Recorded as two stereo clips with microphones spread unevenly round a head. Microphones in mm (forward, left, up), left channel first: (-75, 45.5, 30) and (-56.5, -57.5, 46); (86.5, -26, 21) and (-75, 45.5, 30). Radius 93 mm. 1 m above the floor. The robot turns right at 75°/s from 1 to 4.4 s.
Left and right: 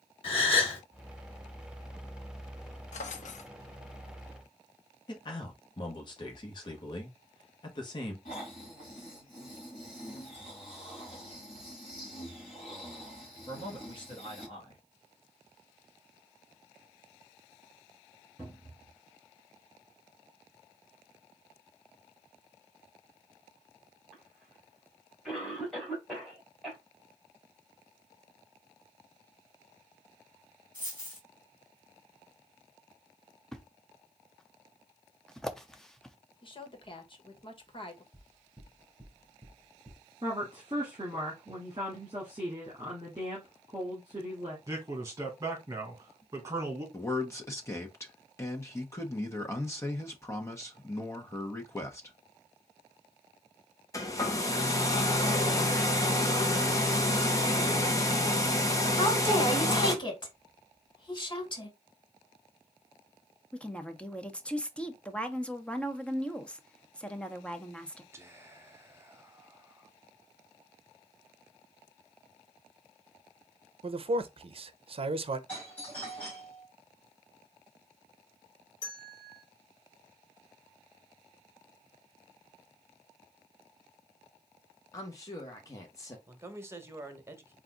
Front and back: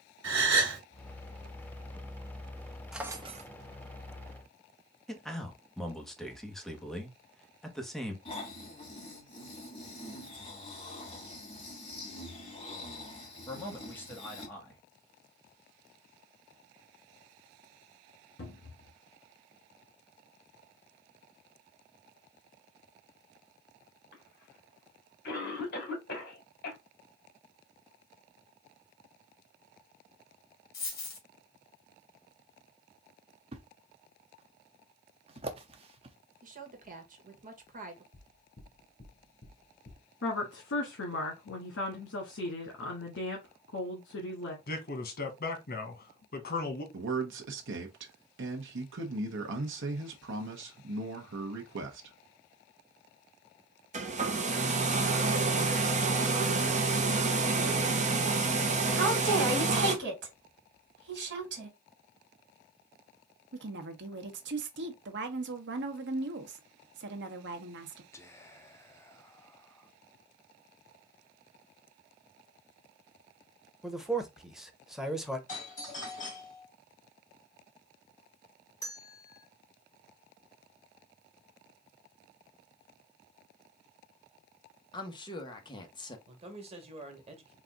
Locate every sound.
0.2 s a gasp: 135° left, 2.5 m
2.9 s a drawer: 70° left, 0.6 m; by 3.5 s 110° left, 0.6 m
5.1 s a man speaking: 65° left, 1.2 m
8.2 s snoring: 40° left, 2 m
13.5 s a man speaking: 55° left, 2 m
18.4 s a cupboard door: straight ahead, 1.9 m
24.1 s a cough: 10° left, 2 m
30.7 s a dropped coin: 15° left, 2.5 m
33.5 s a thud: 165° right, 0.5 m
36.4 s a woman speaking: 120° left, 1.4 m
38.1 s knocking: 10° left, 2.5 m
40.2 s a woman speaking: 10° right, 1.5 m
44.7 s a man speaking: 15° right, 1.4 m
46.9 s a man speaking: 160° left, 1.0 m
53.9 s a hair dryer: 125° left, 1.0 m
59.0 s a woman speaking: 145° left, 1.8 m
63.5 s a woman speaking: 175° left, 1.0 m
68.1 s whispering: 40° right, 0.6 m
73.8 s a man speaking: 115° right, 0.7 m
75.5 s a doorbell: 20° left, 2.5 m
78.8 s a bell: 50° left, 2.5 m
84.9 s a woman speaking: 40° left, 1.1 m
86.3 s a man speaking: 150° right, 1.3 m